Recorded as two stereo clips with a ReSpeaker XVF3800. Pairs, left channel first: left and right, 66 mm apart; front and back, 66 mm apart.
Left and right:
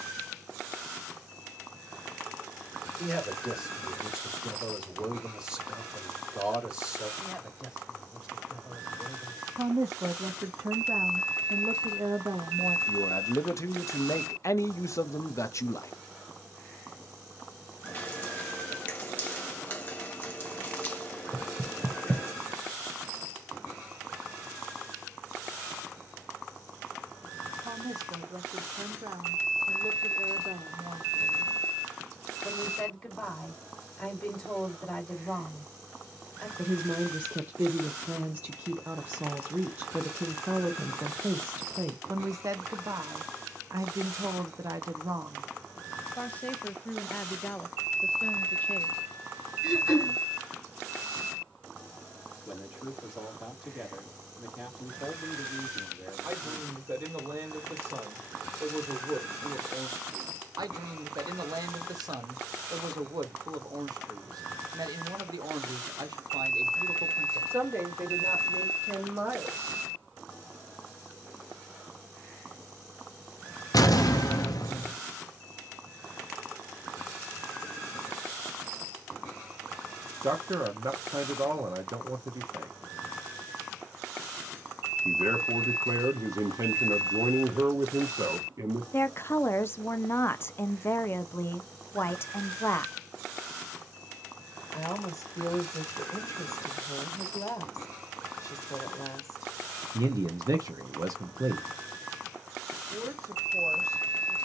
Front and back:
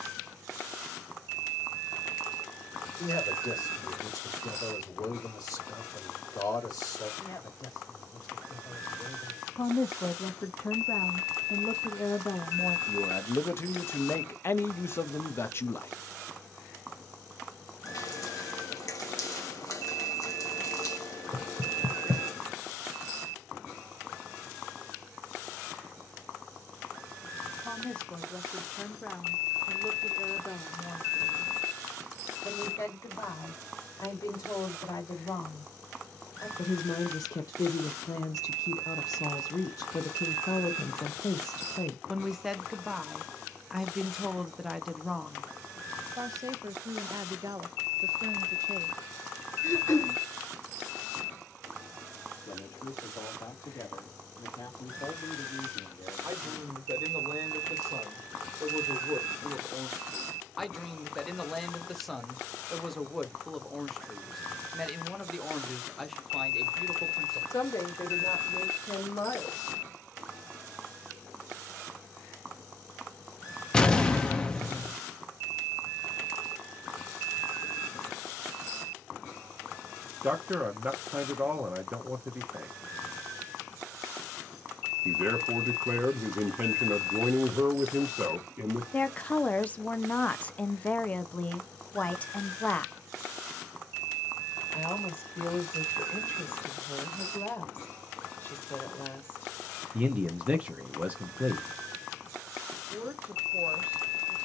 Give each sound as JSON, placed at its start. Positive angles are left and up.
{"t": 3.0, "sound": "a man speaking", "azimuth_deg": -15, "distance_m": 2.5}
{"t": 7.2, "sound": "a man speaking", "azimuth_deg": -15, "distance_m": 2.5}
{"t": 9.6, "sound": "a woman speaking", "azimuth_deg": -50, "distance_m": 0.6}
{"t": 12.9, "sound": "a man speaking", "azimuth_deg": 50, "distance_m": 0.6}
{"t": 17.9, "sound": "dripping", "azimuth_deg": 25, "distance_m": 2.0}
{"t": 21.3, "sound": "knocking", "azimuth_deg": -135, "distance_m": 0.7}
{"t": 27.6, "sound": "a woman speaking", "azimuth_deg": -75, "distance_m": 0.9}
{"t": 32.4, "sound": "a woman speaking", "azimuth_deg": 5, "distance_m": 2.5}
{"t": 36.6, "sound": "a woman speaking", "azimuth_deg": -30, "distance_m": 0.8}
{"t": 42.1, "sound": "a woman speaking", "azimuth_deg": -95, "distance_m": 0.7}
{"t": 46.2, "sound": "a woman speaking", "azimuth_deg": 150, "distance_m": 0.5}
{"t": 49.6, "sound": "throat clearing", "azimuth_deg": -15, "distance_m": 3.0}
{"t": 52.5, "sound": "a man speaking", "azimuth_deg": -10, "distance_m": 2.5}
{"t": 56.2, "sound": "a man speaking", "azimuth_deg": -145, "distance_m": 1.2}
{"t": 60.6, "sound": "a man speaking", "azimuth_deg": -90, "distance_m": 0.9}
{"t": 67.5, "sound": "a woman speaking", "azimuth_deg": -40, "distance_m": 1.4}
{"t": 73.7, "sound": "an explosion", "azimuth_deg": 75, "distance_m": 0.6}
{"t": 80.2, "sound": "a man speaking", "azimuth_deg": -115, "distance_m": 0.7}
{"t": 85.0, "sound": "a man speaking", "azimuth_deg": -120, "distance_m": 0.7}
{"t": 88.9, "sound": "a woman speaking", "azimuth_deg": 60, "distance_m": 0.6}
{"t": 94.7, "sound": "a woman speaking", "azimuth_deg": 50, "distance_m": 1.2}
{"t": 99.9, "sound": "a man speaking", "azimuth_deg": -110, "distance_m": 0.6}
{"t": 102.9, "sound": "a woman speaking", "azimuth_deg": -125, "distance_m": 1.3}